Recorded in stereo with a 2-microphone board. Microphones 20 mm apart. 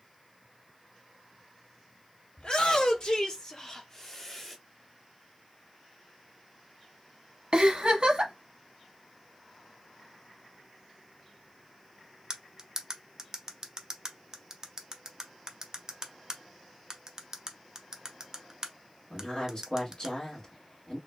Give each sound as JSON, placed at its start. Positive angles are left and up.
{"t": 2.4, "sound": "a shout", "side_deg": 45, "distance_m": 1.8}
{"t": 7.5, "sound": "a giggle", "side_deg": -45, "distance_m": 0.9}
{"t": 12.3, "sound": "cutlery clinking", "side_deg": -30, "distance_m": 0.6}
{"t": 19.1, "sound": "a woman speaking", "side_deg": 35, "distance_m": 1.6}